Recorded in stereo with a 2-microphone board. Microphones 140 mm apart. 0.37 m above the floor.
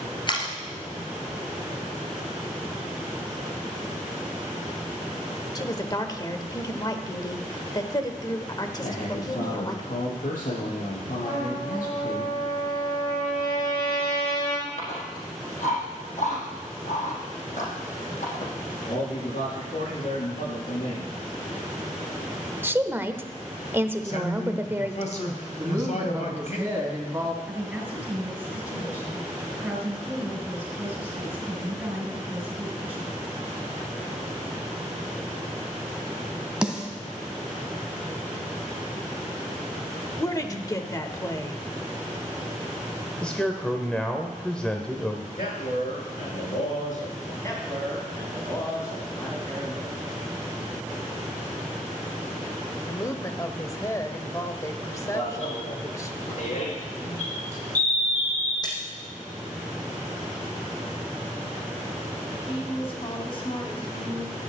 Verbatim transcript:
She was a dark-haired, pink and white beauty that fitted through artistic bohemia like call personally on five. Yes, please. All these about recording there in the public domain. She might, answered Nora with a very Professor, the movement of his head involved. Having ascertained this situation, Carlton flew over his closest face and combined with his speech. Where did you get that play? The Scarecrow now presented of Kepler and the laws of Kepler and the laws of planetary motion. The movement of his head involved a perception of extreme. Even the smallest noise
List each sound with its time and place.
0.3 s a camera shutter: 35° left (ahead or behind), 2.5 m
5.5 s a woman speaking: 30° left (ahead or behind), 1.1 m
8.8 s a man speaking: 75° left (ahead or behind), 8.5 m
11.2 s a trumpet: 75° left (ahead or behind), 6.5 m
14.7 s chewing: 65° left (ahead or behind), 4.5 m
18.9 s a man speaking: 75° left (ahead or behind), 8.5 m
22.6 s a woman speaking: 15° right (ahead or behind), 0.9 m
24.0 s a man speaking: 60° left (ahead or behind), 2.5 m
25.6 s a woman speaking: 20° right (ahead or behind), 3 m
27.5 s a woman speaking: 10° right (ahead or behind), 4.5 m
36.6 s a snare drum: 5° right (ahead or behind), 1.8 m
40.2 s a woman speaking: 25° left (ahead or behind), 1.1 m
43.2 s a man speaking: 5° left (ahead or behind), 1.1 m
45.4 s a man speaking: 60° left (ahead or behind), 4.5 m
47.4 s a man speaking: 25° left (ahead or behind), 3.5 m
52.9 s a woman speaking: 25° left (ahead or behind), 1.1 m
55.1 s an alarm: 60° left (ahead or behind), 7 m
58.6 s a splash: 30° left (ahead or behind), 3.5 m
62.5 s a woman speaking: 40° left (ahead or behind), 3 m